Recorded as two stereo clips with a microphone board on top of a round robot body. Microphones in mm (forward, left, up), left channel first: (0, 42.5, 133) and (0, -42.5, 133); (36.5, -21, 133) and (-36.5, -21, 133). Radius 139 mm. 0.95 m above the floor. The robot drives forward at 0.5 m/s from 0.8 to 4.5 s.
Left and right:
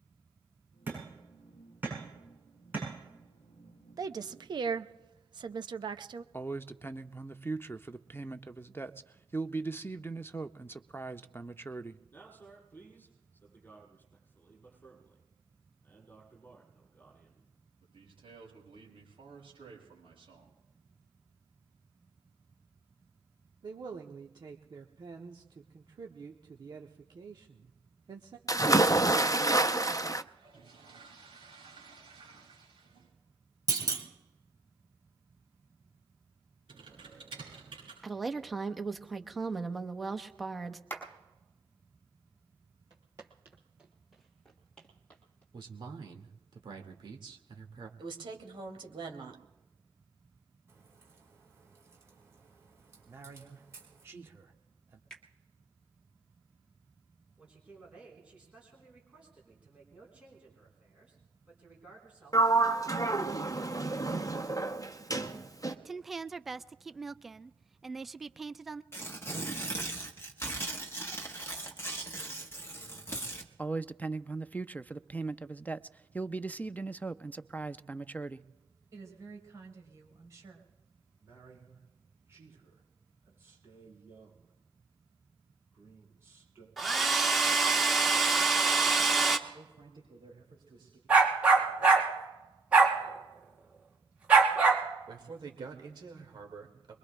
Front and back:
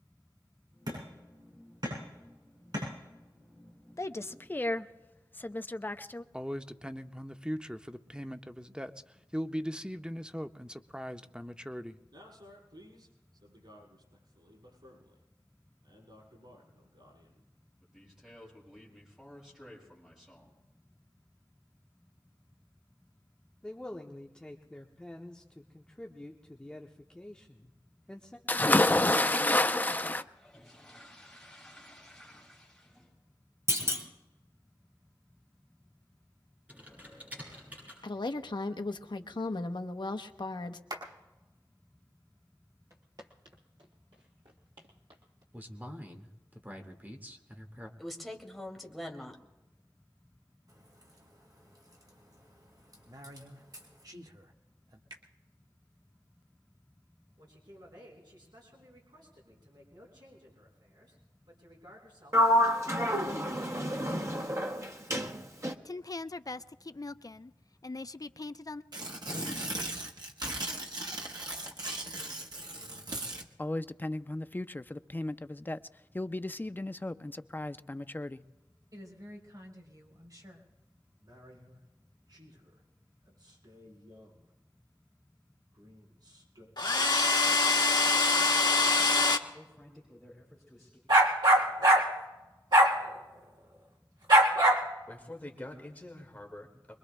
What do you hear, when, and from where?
0.9 s hammering: 160° right, 8 m
4.0 s a woman speaking: 45° right, 0.9 m; by 6.2 s 65° right, 0.7 m
6.3 s a man speaking: 115° left, 0.8 m
12.1 s a man speaking: 155° left, 9 m
17.8 s a man speaking: 95° right, 9 m
23.6 s a man speaking: 75° right, 1.1 m
28.5 s a splash: 55° left, 0.7 m
30.3 s a toilet flushing: 85° right, 7.5 m
33.7 s a clunk: 130° right, 2.5 m
36.7 s typing on a keyboard: 110° right, 8.5 m
38.0 s a woman speaking: straight ahead, 0.9 m
40.9 s a clap: 155° left, 4.5 m
42.9 s footsteps: 130° right, 1.4 m; by 45.4 s 160° left, 2.5 m
45.5 s a man speaking: 115° right, 2.0 m
48.0 s a woman speaking: 90° right, 2.5 m
50.7 s a crack: 150° right, 4.5 m
53.1 s a man speaking: 150° right, 1.7 m
55.1 s a finger snap: 170° left, 1.8 m
57.4 s a man speaking: 165° right, 4 m
62.3 s a sliding door: 135° left, 0.9 m
65.8 s a woman speaking: 5° right, 0.6 m
68.9 s tearing paper: 150° left, 1.1 m
73.6 s a man speaking: 35° left, 0.6 m
78.9 s a woman speaking: 145° right, 3.5 m
81.2 s a man speaking: 155° right, 9.5 m
86.8 s a hair dryer: straight ahead, 1.3 m
89.5 s a man speaking: 90° right, 4.5 m
91.1 s a dog barking: 165° right, 2.5 m
95.1 s a man speaking: 65° right, 1.9 m